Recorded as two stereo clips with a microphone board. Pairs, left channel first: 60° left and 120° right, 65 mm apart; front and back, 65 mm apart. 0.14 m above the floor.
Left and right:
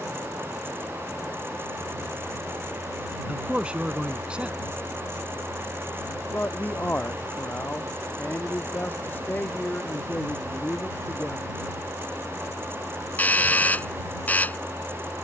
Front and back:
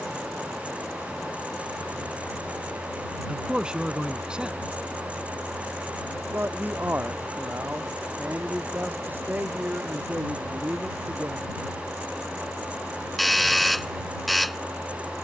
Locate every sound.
3.3 s a man speaking: 145° right
6.3 s a man speaking: 120° left
13.2 s a doorbell: 90° left